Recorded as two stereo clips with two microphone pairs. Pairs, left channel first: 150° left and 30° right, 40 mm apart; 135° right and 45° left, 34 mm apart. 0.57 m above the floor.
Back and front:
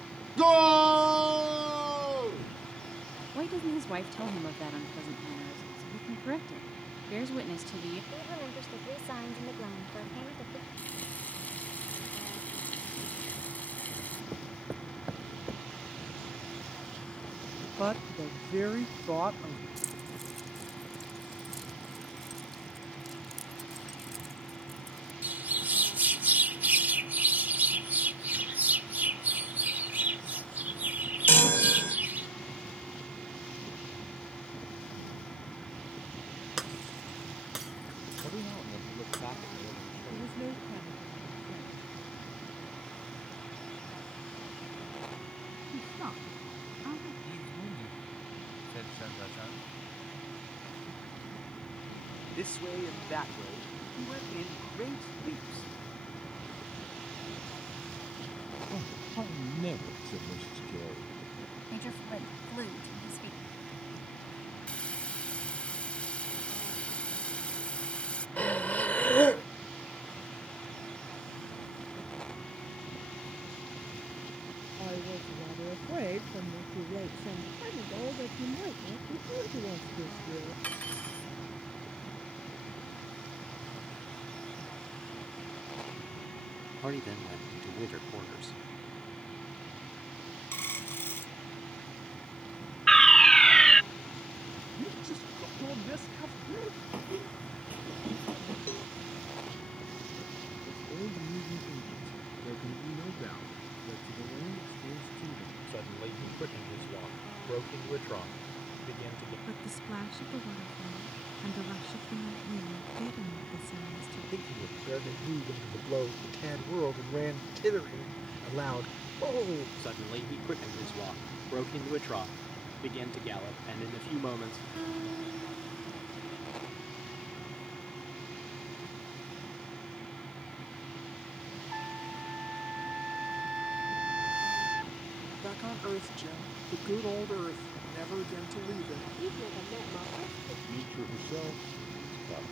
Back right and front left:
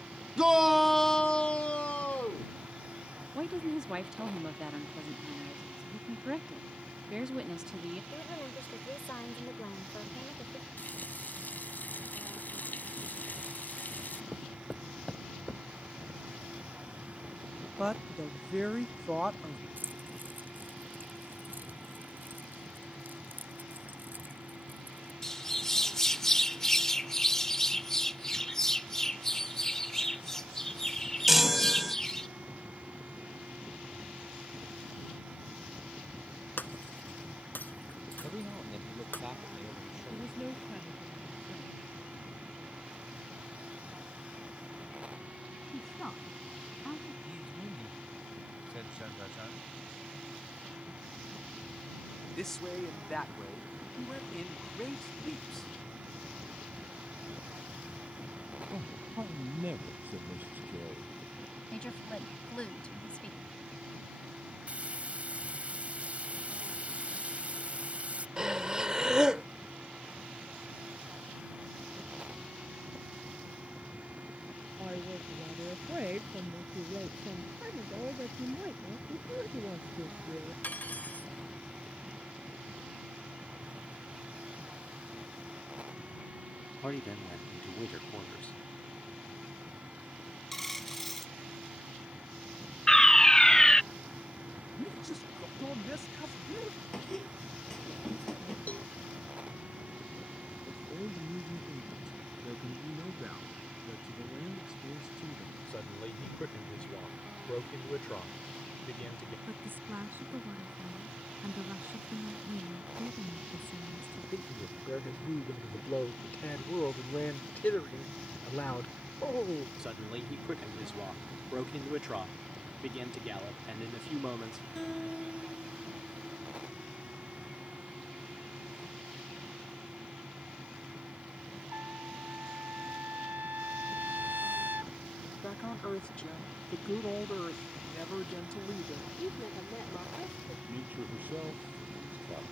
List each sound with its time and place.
0.4 s a shout: 15° left; by 2.5 s 110° right
3.4 s a woman speaking: 70° left
8.1 s a woman speaking: 140° right
10.8 s a running tap: 165° right
14.3 s footsteps: 35° right; by 15.6 s 75° right
17.8 s a woman speaking: 10° right
19.8 s keys jangling: 65° left
25.2 s a bird: 60° right
31.3 s a chime: 130° left
36.6 s breaking glass: 110° right
38.2 s a man speaking: 115° left
40.1 s a woman speaking: 35° right
45.7 s a woman speaking: 60° right
47.2 s a man speaking: 105° left
52.4 s a man speaking: 150° left
58.7 s a man speaking: 75° left
61.7 s a woman speaking: 165° left
64.7 s frying: 95° left
68.4 s breathing: 110° left
74.8 s a woman speaking: 5° right
80.6 s cutlery clinking: 165° right
86.8 s a man speaking: 105° right
90.5 s a dropped coin: 145° left
92.9 s a fire alarm: 165° right
94.7 s a man speaking: 30° right
96.9 s a squeak: 65° right
98.7 s a cowbell: straight behind
100.7 s a man speaking: 115° left
105.7 s a man speaking: 175° left
109.5 s a woman speaking: 65° left
114.3 s a man speaking: 110° right
119.8 s a man speaking: 105° left
124.8 s a guitar: 45° right
131.7 s a trumpet: 35° left
135.4 s a woman speaking: 110° right
139.2 s a woman speaking: 140° right
140.7 s a man speaking: 15° left